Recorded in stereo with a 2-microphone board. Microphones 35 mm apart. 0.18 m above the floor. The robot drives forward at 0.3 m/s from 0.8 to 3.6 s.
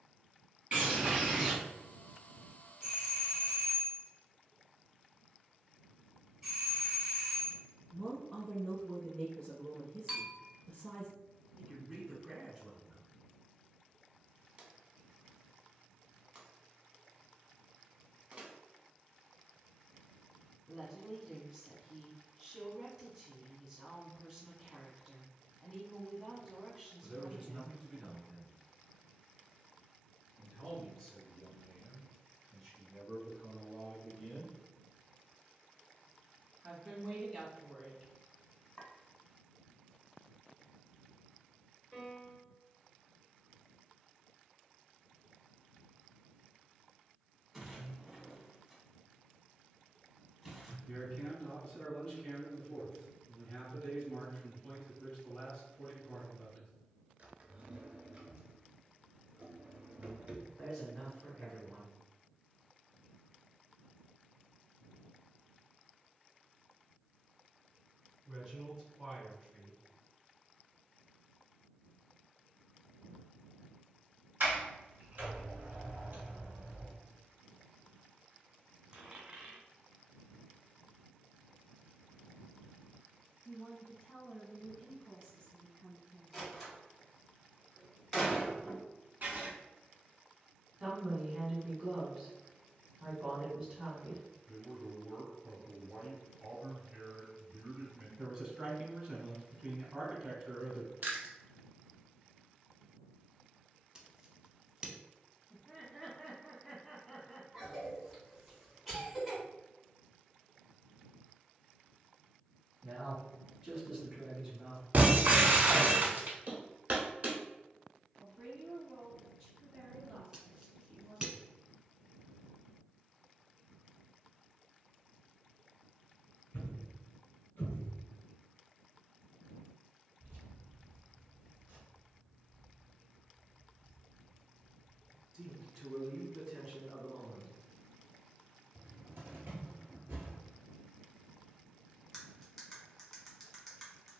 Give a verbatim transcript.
Among other noteworthy makers of Roman history, besides You can read the prayers well enough. Allegedly, theories that he showed rectitude in his own personal character, and even without directions There was from just him. nothing to be done with him. And tell me, said the young man, can she never become alive again? I've been waiting out for it. We are camped opposite our lunch camp in the fourth, only half a day's march from the point at which the last forty departed left us. There's enough for everyone. Reginald's choir tree. He wanted to tell her the new impulses that had come to him. Somebody handed me gloves. My bonnet was tied. They were the work of the white, auburn-haired, bearded man. There was a striking resemblance between the architecture of the Now, just as the dragon's mouth. I'll bring you a roll of chickerberry lobsters if you want. Seemed to relieve the tension of the moment.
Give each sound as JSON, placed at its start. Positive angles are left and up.
{"t": 0.7, "sound": "a bird", "side_deg": -35, "distance_m": 1.9}
{"t": 2.8, "sound": "a doorbell", "side_deg": -5, "distance_m": 1.4}
{"t": 7.9, "sound": "a woman speaking", "side_deg": 25, "distance_m": 1.0}
{"t": 10.1, "sound": "a bell", "side_deg": -20, "distance_m": 0.9}
{"t": 11.6, "sound": "a man speaking", "side_deg": -5, "distance_m": 1.3}
{"t": 14.6, "sound": "a drawer", "side_deg": -30, "distance_m": 0.6}
{"t": 20.7, "sound": "a woman speaking", "side_deg": -5, "distance_m": 1.1}
{"t": 27.0, "sound": "a man speaking", "side_deg": -20, "distance_m": 1.6}
{"t": 30.4, "sound": "a man speaking", "side_deg": 0, "distance_m": 1.8}
{"t": 36.6, "sound": "a woman speaking", "side_deg": 0, "distance_m": 1.6}
{"t": 38.8, "sound": "a clink", "side_deg": 20, "distance_m": 0.8}
{"t": 41.9, "sound": "a piano", "side_deg": 5, "distance_m": 1.6}
{"t": 47.5, "sound": "a splash", "side_deg": -5, "distance_m": 0.8}
{"t": 50.9, "sound": "a man speaking", "side_deg": 15, "distance_m": 1.8}
{"t": 57.2, "sound": "a drawer", "side_deg": -40, "distance_m": 0.5}
{"t": 60.6, "sound": "a man speaking", "side_deg": 0, "distance_m": 2.0}
{"t": 68.2, "sound": "a man speaking", "side_deg": 0, "distance_m": 2.0}
{"t": 74.4, "sound": "a sliding door", "side_deg": -45, "distance_m": 1.8}
{"t": 78.9, "sound": "a dropped coin", "side_deg": -25, "distance_m": 0.8}
{"t": 83.5, "sound": "a woman speaking", "side_deg": 30, "distance_m": 1.3}
{"t": 86.3, "sound": "a door slam", "side_deg": 0, "distance_m": 1.2}
{"t": 89.2, "sound": "writing", "side_deg": -50, "distance_m": 0.8}
{"t": 90.8, "sound": "a woman speaking", "side_deg": -20, "distance_m": 1.2}
{"t": 94.5, "sound": "a man speaking", "side_deg": -20, "distance_m": 1.2}
{"t": 98.2, "sound": "a man speaking", "side_deg": -25, "distance_m": 1.2}
{"t": 101.0, "sound": "chewing", "side_deg": -55, "distance_m": 0.6}
{"t": 104.0, "sound": "scissors", "side_deg": -20, "distance_m": 0.5}
{"t": 105.5, "sound": "laughter", "side_deg": 10, "distance_m": 1.0}
{"t": 107.5, "sound": "a cough", "side_deg": -5, "distance_m": 1.8}
{"t": 112.8, "sound": "a man speaking", "side_deg": -20, "distance_m": 2.0}
{"t": 114.9, "sound": "breaking glass", "side_deg": -45, "distance_m": 0.6}
{"t": 116.5, "sound": "hammering", "side_deg": -45, "distance_m": 0.9}
{"t": 118.2, "sound": "a woman speaking", "side_deg": -20, "distance_m": 1.8}
{"t": 120.3, "sound": "scissors", "side_deg": -20, "distance_m": 1.6}
{"t": 126.5, "sound": "a thud", "side_deg": 55, "distance_m": 1.2}
{"t": 130.2, "sound": "keys jangling", "side_deg": -55, "distance_m": 1.8}
{"t": 135.3, "sound": "a man speaking", "side_deg": -10, "distance_m": 1.1}
{"t": 138.8, "sound": "a cupboard door", "side_deg": -65, "distance_m": 1.3}
{"t": 142.1, "sound": "cutlery clinking", "side_deg": 5, "distance_m": 1.1}